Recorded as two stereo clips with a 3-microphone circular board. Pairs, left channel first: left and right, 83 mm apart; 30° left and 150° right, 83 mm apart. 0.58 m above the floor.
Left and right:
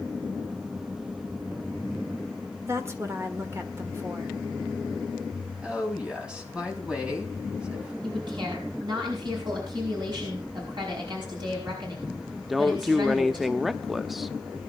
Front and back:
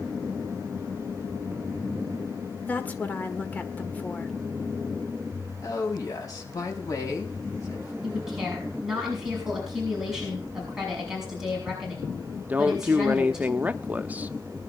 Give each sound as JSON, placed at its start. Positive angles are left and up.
{"t": 2.6, "sound": "a woman speaking", "azimuth_deg": -40, "distance_m": 1.6}
{"t": 5.6, "sound": "a woman speaking", "azimuth_deg": -10, "distance_m": 4.0}
{"t": 8.0, "sound": "a woman speaking", "azimuth_deg": -65, "distance_m": 6.0}
{"t": 12.4, "sound": "a woman speaking", "azimuth_deg": -175, "distance_m": 0.6}